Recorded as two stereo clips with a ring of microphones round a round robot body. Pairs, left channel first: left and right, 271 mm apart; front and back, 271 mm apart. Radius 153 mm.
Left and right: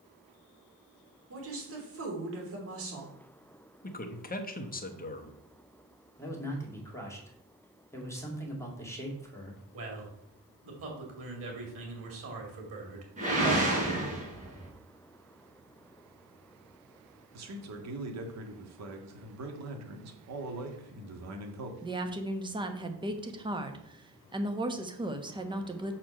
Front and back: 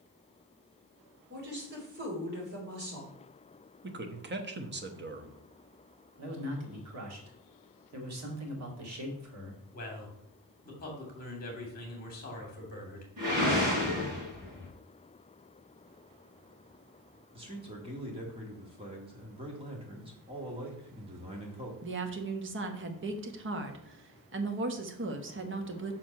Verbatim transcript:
What is the food of the mussel? We couldn't catch him, said Durham. That was not to be crushed. There was something about the shape for her. Well, the public learned everything and we're sorry for Bird. The streets are gaily decorated with flags and bright lanterns, all alike in design and color. The afternoon sun had baked it hard, and the horses' hooves had not a blit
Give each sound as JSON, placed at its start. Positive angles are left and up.
{"t": 1.3, "sound": "a woman speaking", "azimuth_deg": -125, "distance_m": 3.0}
{"t": 3.8, "sound": "a man speaking", "azimuth_deg": 140, "distance_m": 1.1}
{"t": 6.2, "sound": "a man speaking", "azimuth_deg": 170, "distance_m": 2.5}
{"t": 9.7, "sound": "a man speaking", "azimuth_deg": -55, "distance_m": 2.5}
{"t": 13.2, "sound": "a whoosh", "azimuth_deg": -155, "distance_m": 4.0}
{"t": 17.3, "sound": "a man speaking", "azimuth_deg": -110, "distance_m": 1.5}
{"t": 21.8, "sound": "a woman speaking", "azimuth_deg": -160, "distance_m": 1.0}